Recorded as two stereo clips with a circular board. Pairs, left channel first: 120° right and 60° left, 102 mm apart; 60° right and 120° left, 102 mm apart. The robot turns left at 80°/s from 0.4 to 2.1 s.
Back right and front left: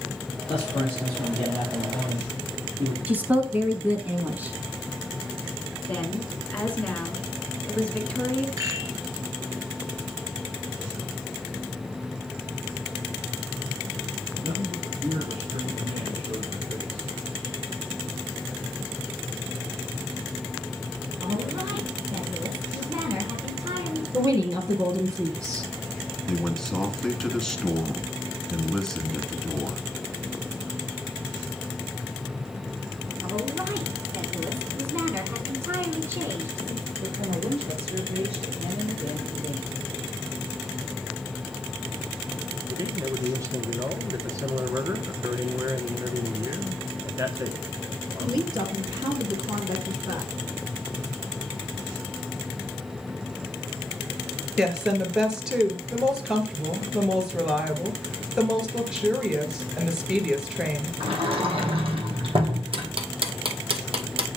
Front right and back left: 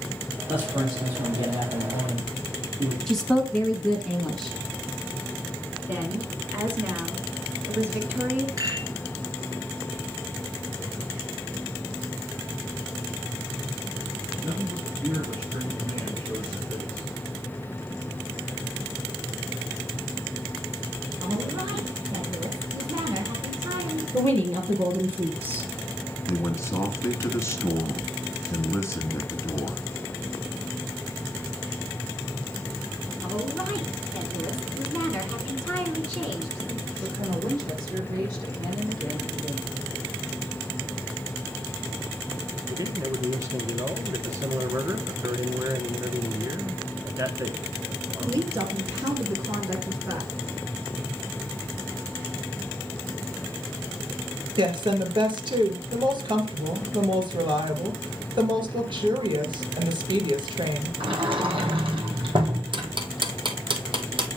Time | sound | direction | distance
0.5 | a man speaking | 155° right | 4.5 m
3.1 | a woman speaking | 20° left | 1.2 m
5.9 | a woman speaking | 170° left | 1.7 m
8.6 | a rattle | 90° left | 2 m
14.4 | a man speaking | 60° left | 4.5 m
21.2 | a woman speaking | 85° left | 1.8 m
24.1 | a woman speaking | 115° left | 3 m
26.2 | a man speaking | 40° right | 1.1 m
33.2 | a woman speaking | 20° left | 1.5 m
37.0 | a woman speaking | 70° left | 4 m
42.7 | a man speaking | 90° left | 1.3 m
48.2 | a woman speaking | 80° left | 2 m
54.6 | a woman speaking | 145° left | 2.0 m
61.0 | a sliding door | 90° left | 1.4 m
62.7 | ticking | 85° left | 0.9 m